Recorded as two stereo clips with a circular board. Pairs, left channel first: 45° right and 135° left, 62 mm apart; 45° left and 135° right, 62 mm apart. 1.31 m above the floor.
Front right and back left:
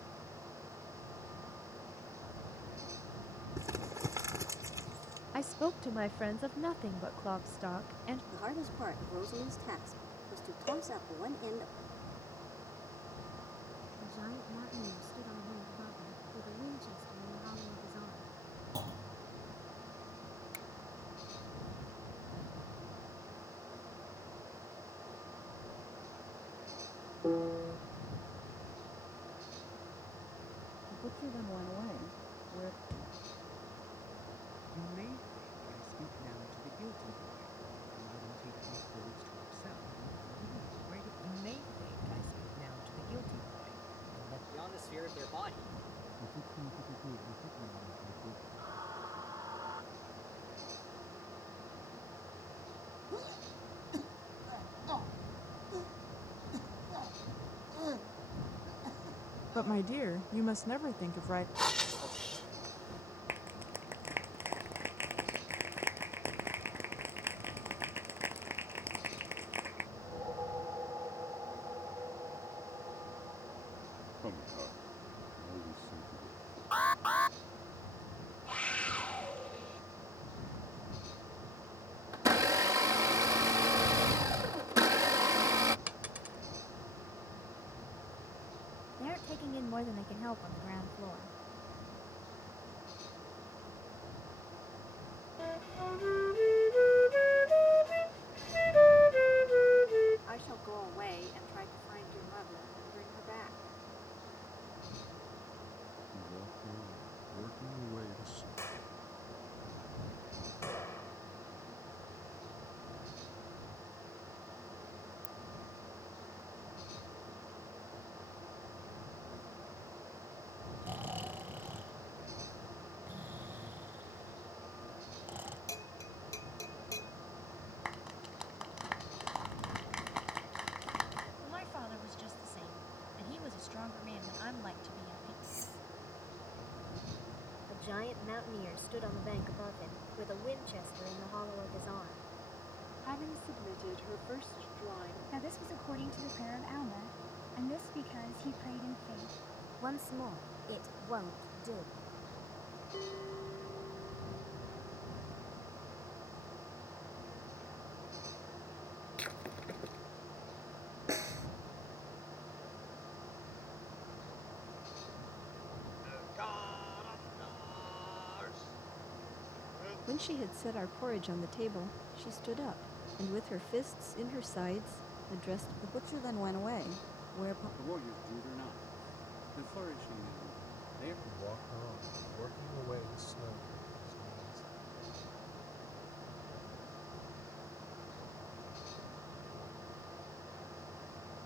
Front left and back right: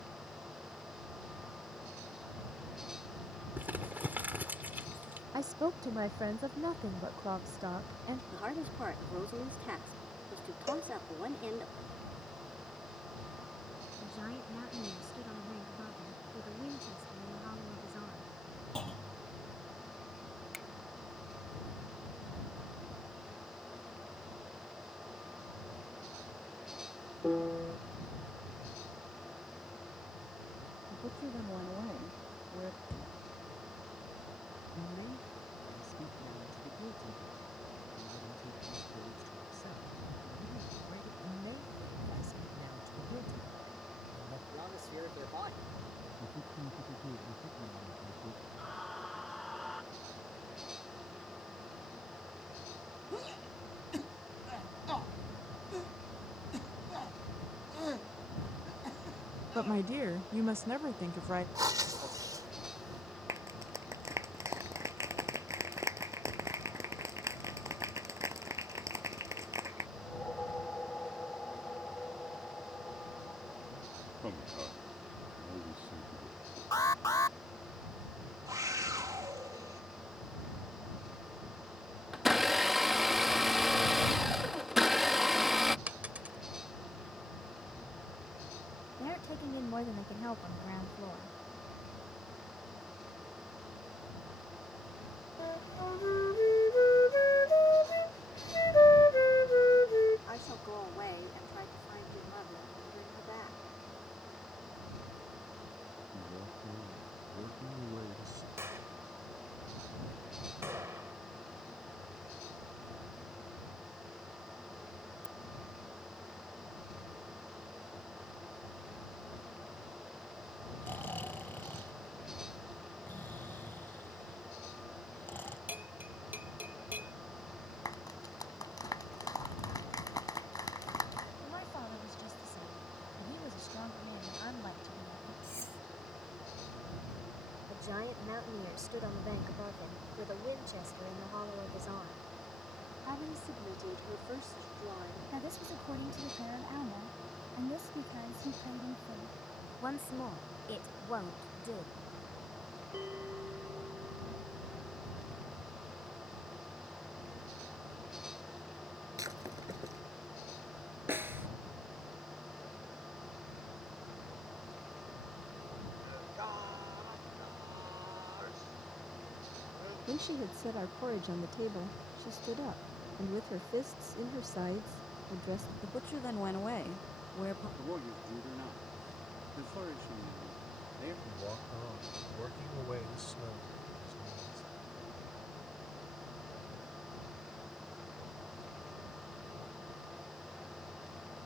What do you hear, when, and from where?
3.6 s crumpling: 165° left
5.3 s a woman speaking: 145° right
8.3 s a woman speaking: 160° left
10.7 s a cowbell: 100° right
14.0 s a woman speaking: 145° left
18.8 s a clunk: 125° left
20.5 s a finger snap: 135° left
27.2 s a piano: 160° left
30.9 s a woman speaking: 90° right
32.9 s a thud: 50° left
34.7 s a woman speaking: 65° left
41.2 s a woman speaking: 155° right
44.5 s a man speaking: 130° right
46.2 s a man speaking: 160° left
48.6 s a scream: 135° left
53.1 s a shout: 135° left
59.5 s a woman speaking: 85° right
61.5 s breathing: 125° right
63.3 s a clap: 175° right
70.0 s a whoosh: 110° left
74.2 s a man speaking: 160° left
76.7 s an alarm: 20° left
78.5 s a scream: 110° right
82.1 s a blender: 140° left
85.9 s a dropped coin: 175° left
87.7 s an explosion: 55° right
89.0 s a woman speaking: 10° left
95.4 s a flute: 40° left
100.3 s a woman speaking: 20° left
106.1 s a man speaking: 140° right
108.6 s a gunshot: 85° right
115.2 s a ringtone: 145° left
120.8 s snoring: 90° left
125.7 s a bell: 75° right
127.8 s a clap: 60° left
131.4 s a woman speaking: 55° left
135.4 s cutlery clinking: 5° right
137.7 s a woman speaking: 105° right
143.0 s a woman speaking: 115° right
145.3 s a woman speaking: 120° right
149.8 s a woman speaking: 105° left
152.9 s a bell: 80° right
159.2 s breaking glass: 110° right
161.1 s a snare drum: 170° left
166.0 s singing: 125° right
170.1 s a woman speaking: 135° right
175.8 s a woman speaking: 10° right
177.8 s a man speaking: 90° right
181.2 s a man speaking: 40° right